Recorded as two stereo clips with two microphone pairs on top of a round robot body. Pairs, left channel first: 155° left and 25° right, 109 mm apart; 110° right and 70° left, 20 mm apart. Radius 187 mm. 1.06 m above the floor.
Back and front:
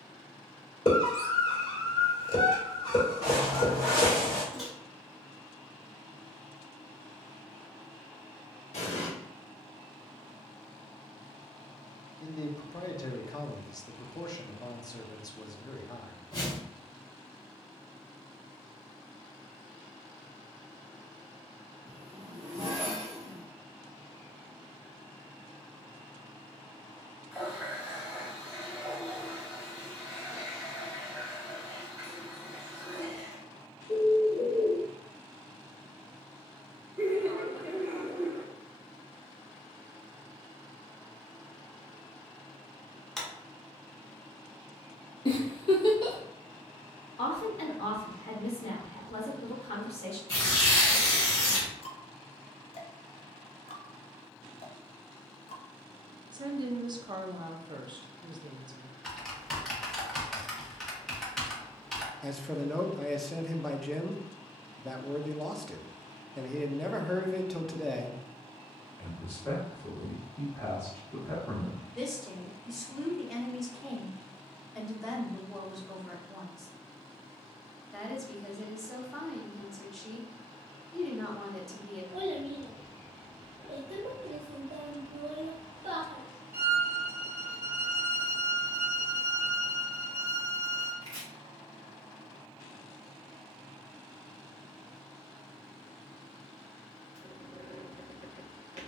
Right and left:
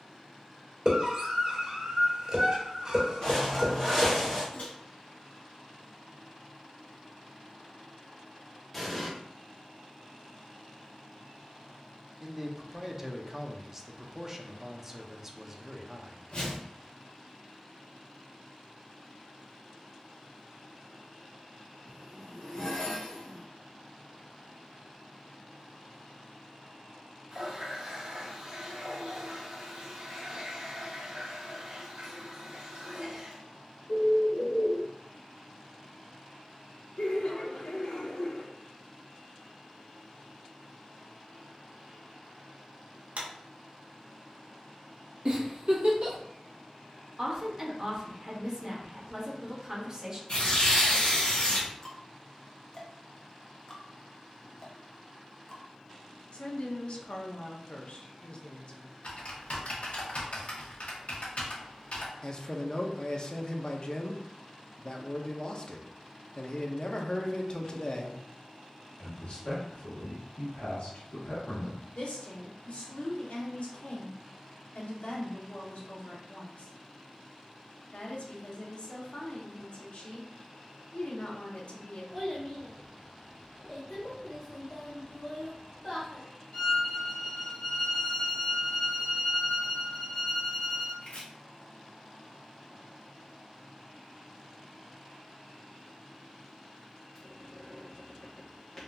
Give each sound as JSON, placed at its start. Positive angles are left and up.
{"t": 0.8, "sound": "a scream", "azimuth_deg": 125, "distance_m": 1.9}
{"t": 3.2, "sound": "footsteps", "azimuth_deg": -80, "distance_m": 1.1}
{"t": 4.5, "sound": "a microwave", "azimuth_deg": -115, "distance_m": 1.4}
{"t": 8.7, "sound": "an explosion", "azimuth_deg": 165, "distance_m": 1.2}
{"t": 12.2, "sound": "a man speaking", "azimuth_deg": 130, "distance_m": 0.8}
{"t": 16.3, "sound": "a whoosh", "azimuth_deg": -150, "distance_m": 1.3}
{"t": 21.9, "sound": "a zipper", "azimuth_deg": -55, "distance_m": 1.3}
{"t": 27.3, "sound": "a running tap", "azimuth_deg": 85, "distance_m": 1.5}
{"t": 33.9, "sound": "a bird", "azimuth_deg": -150, "distance_m": 0.7}
{"t": 37.0, "sound": "laughter", "azimuth_deg": -95, "distance_m": 1.2}
{"t": 43.2, "sound": "a clap", "azimuth_deg": 75, "distance_m": 0.8}
{"t": 45.2, "sound": "a giggle", "azimuth_deg": 110, "distance_m": 1.2}
{"t": 47.2, "sound": "a woman speaking", "azimuth_deg": 130, "distance_m": 1.5}
{"t": 50.3, "sound": "tearing paper", "azimuth_deg": -140, "distance_m": 1.8}
{"t": 51.8, "sound": "ticking", "azimuth_deg": -175, "distance_m": 0.6}
{"t": 56.3, "sound": "a woman speaking", "azimuth_deg": -75, "distance_m": 0.5}
{"t": 59.0, "sound": "typing on a keyboard", "azimuth_deg": -120, "distance_m": 1.2}
{"t": 62.2, "sound": "a man speaking", "azimuth_deg": -125, "distance_m": 0.8}
{"t": 69.0, "sound": "a man speaking", "azimuth_deg": -130, "distance_m": 1.6}
{"t": 72.0, "sound": "a woman speaking", "azimuth_deg": -115, "distance_m": 1.4}
{"t": 77.9, "sound": "a woman speaking", "azimuth_deg": -120, "distance_m": 1.0}
{"t": 82.1, "sound": "a child speaking", "azimuth_deg": -55, "distance_m": 0.6}
{"t": 86.5, "sound": "a violin", "azimuth_deg": -90, "distance_m": 1.3}
{"t": 91.0, "sound": "chopping", "azimuth_deg": -145, "distance_m": 1.2}
{"t": 97.2, "sound": "a squeak", "azimuth_deg": -45, "distance_m": 0.9}